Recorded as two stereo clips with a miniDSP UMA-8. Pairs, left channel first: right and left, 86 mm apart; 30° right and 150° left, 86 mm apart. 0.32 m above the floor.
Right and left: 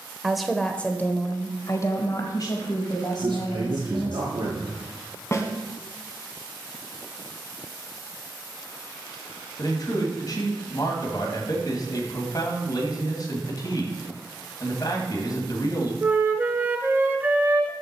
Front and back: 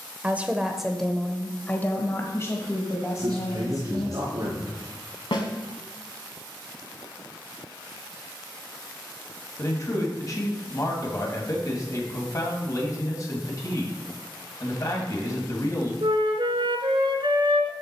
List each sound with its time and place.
0.2 s a woman speaking: 165° left, 0.8 m; by 4.2 s 70° right, 2 m
3.2 s a man speaking: 110° left, 4.5 m
5.3 s a snare drum: 35° right, 1.3 m
9.6 s a man speaking: 65° right, 2 m
16.0 s a flute: 155° left, 1.0 m